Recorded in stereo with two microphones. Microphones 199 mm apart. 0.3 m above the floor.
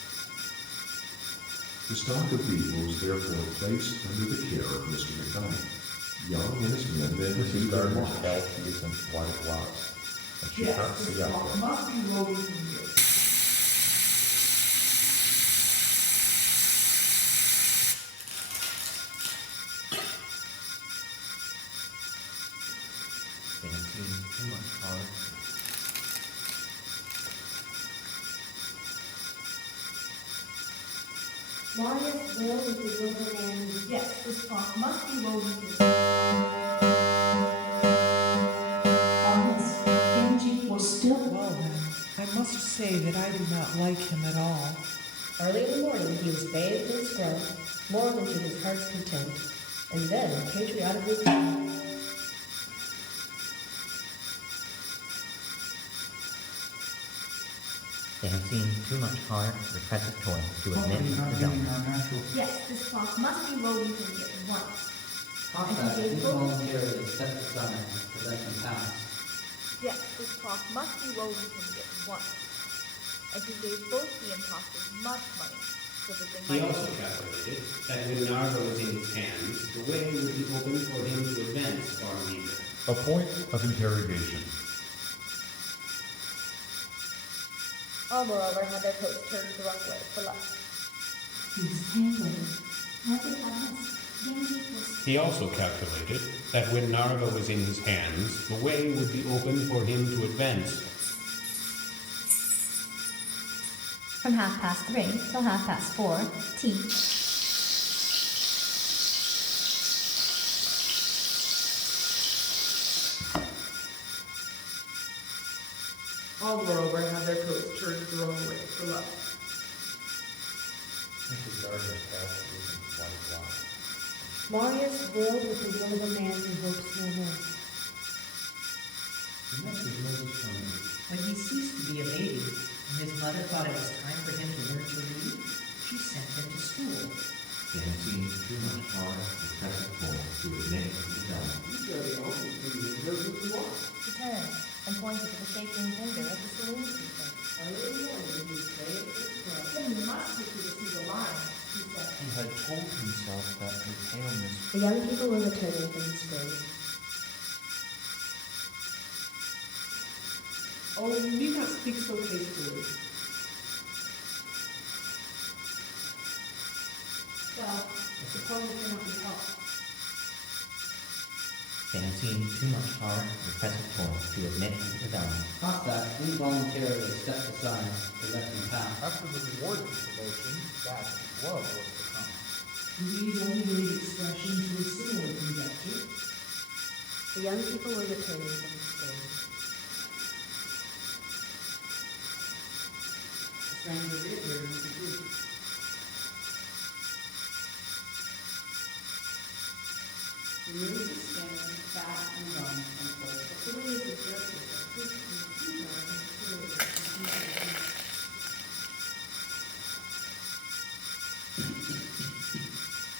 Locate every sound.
1.9 s a man speaking: 25° right (ahead or behind), 3 m
7.4 s a man speaking: 25° right (ahead or behind), 1.0 m
10.6 s a woman speaking: 55° left (ahead or behind), 6 m
13.0 s frying: 55° right (ahead or behind), 0.7 m
18.0 s a crack: 30° right (ahead or behind), 2.5 m
19.9 s breaking glass: 65° right (ahead or behind), 6.5 m
23.6 s a man speaking: 15° right (ahead or behind), 1.3 m
25.4 s a crack: 50° right (ahead or behind), 0.8 m
31.7 s a woman speaking: 10° right (ahead or behind), 7.5 m
33.9 s a woman speaking: 30° right (ahead or behind), 1.9 m
35.8 s a fire alarm: 35° right (ahead or behind), 2.5 m
39.2 s a woman speaking: 50° right (ahead or behind), 7 m
41.2 s a woman speaking: 40° right (ahead or behind), 1.1 m
45.4 s a woman speaking: 40° right (ahead or behind), 1.6 m
51.3 s a snare drum: 45° left (ahead or behind), 5 m
58.2 s a man speaking: 5° right (ahead or behind), 0.9 m
60.7 s a man speaking: 50° left (ahead or behind), 3.5 m
62.3 s a woman speaking: 60° right (ahead or behind), 1.9 m
65.5 s a man speaking: centre (ahead or behind), 7.5 m
69.8 s a woman speaking: 10° left (ahead or behind), 0.9 m
76.5 s a man speaking: 35° right (ahead or behind), 5.5 m
82.9 s a man speaking: 10° left (ahead or behind), 1.1 m
88.1 s a woman speaking: 20° right (ahead or behind), 1.0 m
91.6 s a woman speaking: 20° right (ahead or behind), 2.5 m
93.4 s a woman speaking: 60° left (ahead or behind), 2.5 m
95.1 s a man speaking: 35° left (ahead or behind), 1.2 m
101.0 s keys jangling: 35° left (ahead or behind), 7 m
104.2 s a woman speaking: 10° right (ahead or behind), 1.3 m
106.9 s frying: 5° right (ahead or behind), 4 m
113.2 s a thud: centre (ahead or behind), 0.9 m
116.4 s a woman speaking: 5° right (ahead or behind), 3 m
121.3 s a man speaking: 30° right (ahead or behind), 1.5 m
124.5 s a woman speaking: 40° right (ahead or behind), 1.3 m
129.5 s a man speaking: 25° right (ahead or behind), 5 m
131.1 s a man speaking: 55° right (ahead or behind), 2.5 m
137.7 s a man speaking: 45° right (ahead or behind), 3 m
141.7 s a man speaking: 35° left (ahead or behind), 6.5 m
144.0 s a woman speaking: 10° right (ahead or behind), 1.5 m
147.6 s a woman speaking: 5° left (ahead or behind), 7 m
149.7 s a woman speaking: 20° right (ahead or behind), 3 m
152.2 s a man speaking: 10° right (ahead or behind), 1.6 m
154.7 s a woman speaking: 25° left (ahead or behind), 1.6 m
161.0 s a woman speaking: 40° right (ahead or behind), 1.8 m
167.6 s a woman speaking: 40° right (ahead or behind), 4 m
171.9 s a man speaking: 40° right (ahead or behind), 1.3 m
175.6 s a man speaking: 35° left (ahead or behind), 4.5 m
179.0 s a man speaking: 20° right (ahead or behind), 1.5 m
183.0 s a woman speaking: 10° left (ahead or behind), 5.5 m
187.3 s a woman speaking: 5° right (ahead or behind), 1.4 m
193.7 s a man speaking: 15° right (ahead or behind), 7.5 m
200.7 s a woman speaking: 25° left (ahead or behind), 5 m
203.7 s a woman speaking: 20° left (ahead or behind), 5 m
206.8 s crushing: 5° right (ahead or behind), 1.0 m
211.6 s a cough: 45° right (ahead or behind), 4.5 m